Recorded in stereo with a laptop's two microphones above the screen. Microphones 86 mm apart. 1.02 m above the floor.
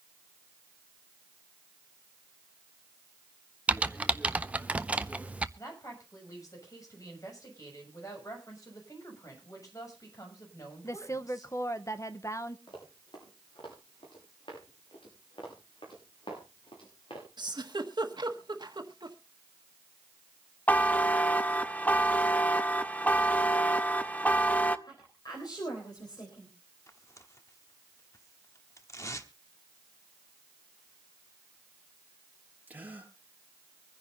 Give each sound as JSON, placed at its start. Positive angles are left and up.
{"t": 3.7, "sound": "typing on a keyboard", "side_deg": -15, "distance_m": 0.5}
{"t": 5.6, "sound": "a woman speaking", "side_deg": 40, "distance_m": 7.0}
{"t": 10.8, "sound": "a woman speaking", "side_deg": 35, "distance_m": 0.8}
{"t": 12.7, "sound": "running footsteps", "side_deg": 70, "distance_m": 8.0}
{"t": 17.4, "sound": "a giggle", "side_deg": -55, "distance_m": 1.4}
{"t": 20.7, "sound": "a buzzer", "side_deg": 20, "distance_m": 0.5}
{"t": 24.9, "sound": "a woman speaking", "side_deg": 50, "distance_m": 4.0}
{"t": 26.9, "sound": "tearing paper", "side_deg": 35, "distance_m": 0.9}
{"t": 32.7, "sound": "a gasp", "side_deg": -20, "distance_m": 4.0}